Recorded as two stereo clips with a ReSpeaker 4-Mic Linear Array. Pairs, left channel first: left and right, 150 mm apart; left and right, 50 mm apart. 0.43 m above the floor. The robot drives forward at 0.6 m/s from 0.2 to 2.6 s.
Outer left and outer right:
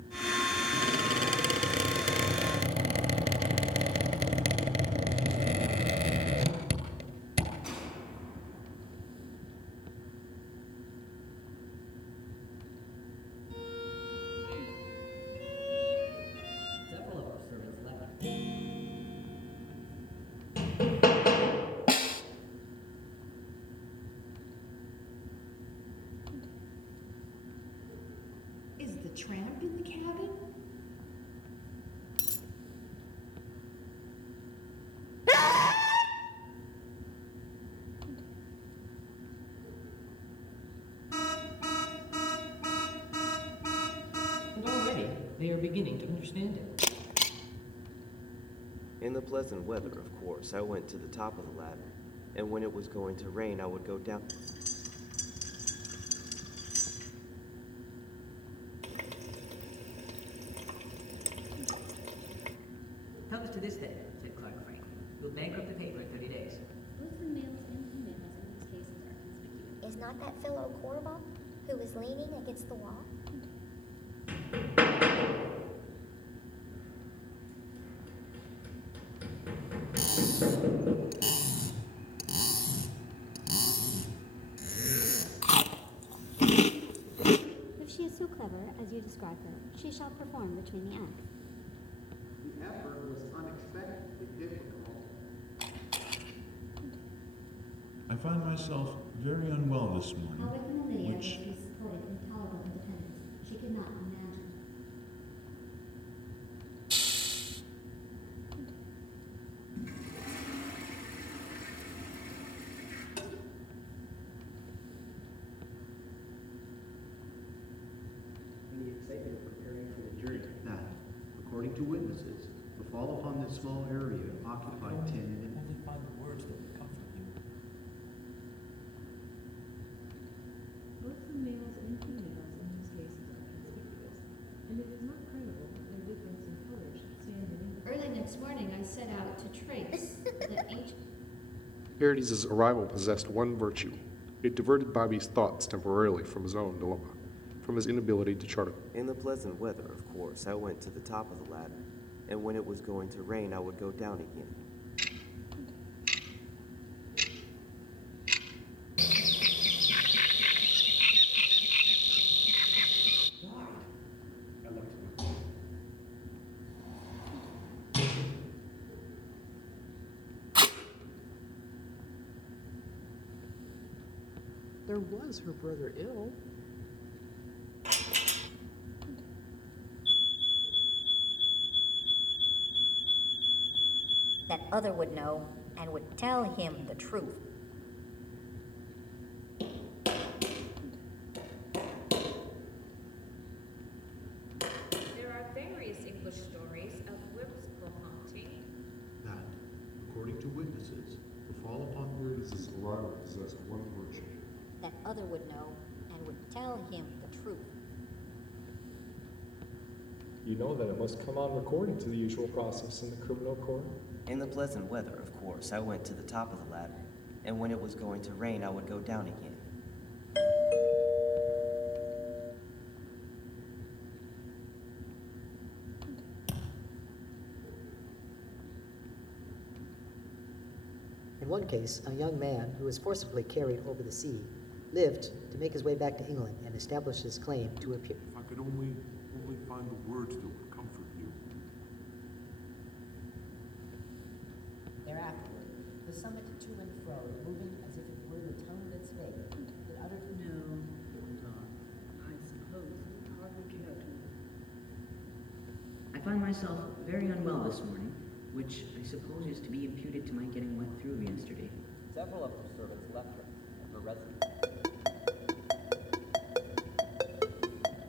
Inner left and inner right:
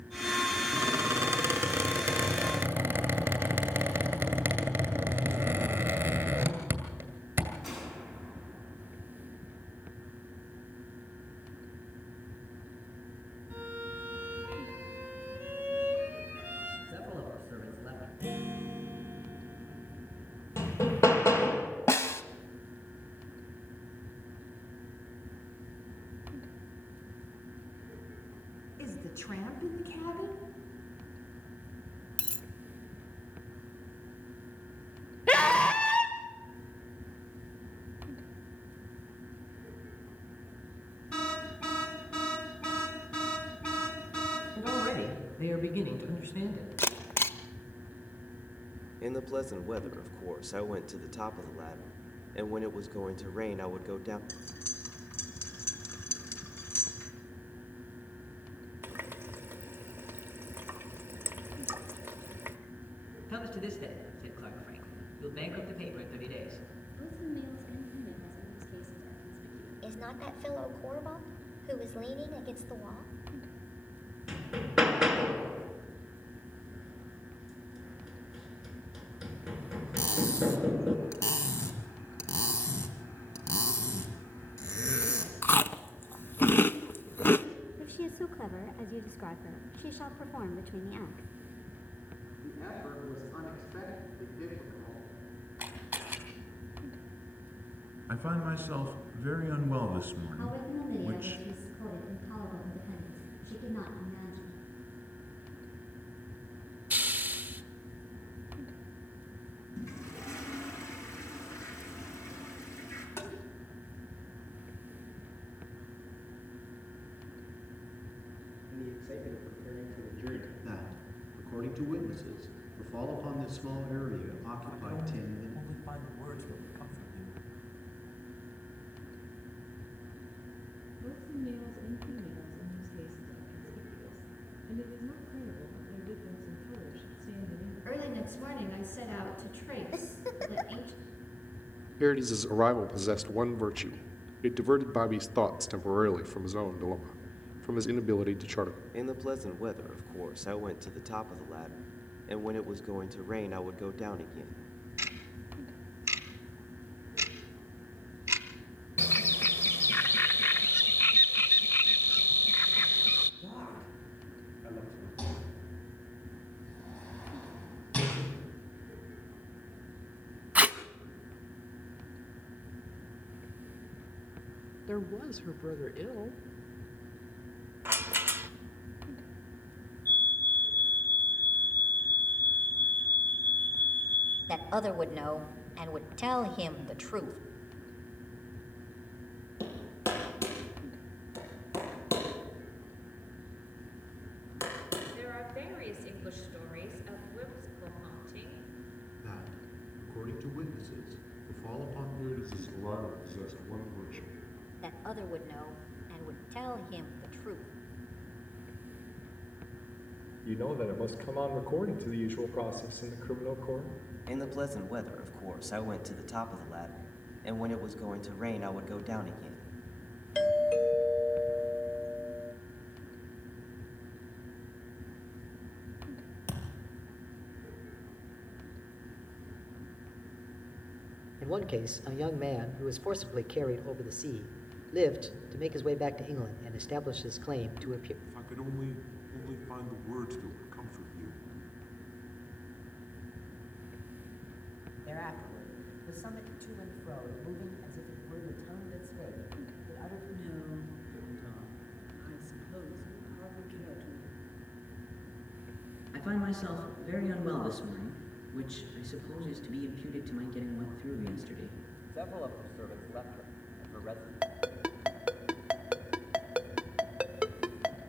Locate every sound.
0.7 s a squeak: 70° right (ahead or behind), 1.7 m; by 7.5 s 45° right (ahead or behind), 2.5 m
7.6 s a gunshot: 5° right (ahead or behind), 4.5 m
13.5 s a violin: 35° right (ahead or behind), 5.5 m
16.9 s a man speaking: 35° right (ahead or behind), 4 m
18.2 s a guitar: 40° right (ahead or behind), 2.5 m
20.6 s hammering: 75° left (ahead or behind), 3 m
21.9 s a snare drum: 65° left (ahead or behind), 1.0 m
28.8 s a woman speaking: 60° left (ahead or behind), 4 m
32.2 s a dropped coin: 25° left (ahead or behind), 0.6 m
35.3 s a scream: 25° left (ahead or behind), 1.3 m
41.1 s an alarm: 20° left (ahead or behind), 5.5 m
44.5 s a man speaking: 45° left (ahead or behind), 4.5 m
46.8 s a camera shutter: 55° left (ahead or behind), 0.9 m
49.0 s a man speaking: 10° right (ahead or behind), 1.0 m
54.3 s cutlery clinking: 55° left (ahead or behind), 2.5 m
58.8 s a running tap: 50° right (ahead or behind), 0.6 m
63.3 s a man speaking: 20° left (ahead or behind), 5.5 m
66.9 s a woman speaking: 60° left (ahead or behind), 5.5 m
69.8 s a woman speaking: 20° left (ahead or behind), 1.7 m
74.3 s hammering: 10° right (ahead or behind), 2.5 m
80.0 s cutlery clinking: 75° left (ahead or behind), 2.5 m
85.4 s chewing: 50° left (ahead or behind), 0.6 m
87.8 s a woman speaking: 40° left (ahead or behind), 1.1 m
92.4 s a woman speaking: 55° left (ahead or behind), 5 m
95.6 s a camera shutter: 35° right (ahead or behind), 4 m
98.1 s a man speaking: 45° right (ahead or behind), 3 m
100.4 s a woman speaking: 50° left (ahead or behind), 4.5 m
106.9 s a hiss: 35° right (ahead or behind), 1.0 m
109.8 s a toilet flushing: 75° left (ahead or behind), 5.5 m
113.2 s tapping: 60° left (ahead or behind), 3.5 m
118.7 s a man speaking: 5° right (ahead or behind), 5.5 m
120.6 s a man speaking: 10° right (ahead or behind), 4.5 m
124.6 s a man speaking: 60° left (ahead or behind), 3 m
131.0 s a woman speaking: 5° left (ahead or behind), 4.5 m
137.8 s a woman speaking: 40° left (ahead or behind), 6 m
139.9 s a giggle: 70° left (ahead or behind), 1.0 m
142.0 s a man speaking: 5° right (ahead or behind), 0.7 m
148.9 s a man speaking: 15° right (ahead or behind), 0.8 m
155.0 s ticking: 75° right (ahead or behind), 1.0 m
159.0 s a bird: 55° left (ahead or behind), 0.6 m
163.4 s a man speaking: 70° left (ahead or behind), 8 m
165.2 s a rattle: 40° left (ahead or behind), 6 m
170.6 s tape being pulled: 30° right (ahead or behind), 0.6 m
174.9 s a woman speaking: 25° left (ahead or behind), 0.8 m
177.8 s a rattle: 50° right (ahead or behind), 0.6 m
180.1 s a fire alarm: 45° left (ahead or behind), 7 m
184.5 s a woman speaking: 15° right (ahead or behind), 1.5 m
189.6 s hammering: 70° left (ahead or behind), 5.5 m
195.2 s a woman speaking: 25° right (ahead or behind), 5.5 m
199.2 s a man speaking: 50° left (ahead or behind), 5.5 m
202.2 s a man speaking: 25° left (ahead or behind), 5 m
204.8 s a woman speaking: 30° left (ahead or behind), 1.2 m
210.4 s a man speaking: 40° left (ahead or behind), 1.7 m
214.3 s a man speaking: centre (ahead or behind), 2.5 m
220.3 s a doorbell: 15° left (ahead or behind), 1.7 m
226.5 s a thud: 50° left (ahead or behind), 3 m
231.4 s a man speaking: 25° right (ahead or behind), 1.1 m
238.2 s a man speaking: 15° right (ahead or behind), 3 m
245.1 s a man speaking: 35° left (ahead or behind), 3.5 m
250.3 s a man speaking: 5° right (ahead or behind), 5 m
256.1 s a man speaking: 10° left (ahead or behind), 7.5 m
262.1 s a man speaking: 40° left (ahead or behind), 1.7 m
264.4 s a ringtone: 25° right (ahead or behind), 0.6 m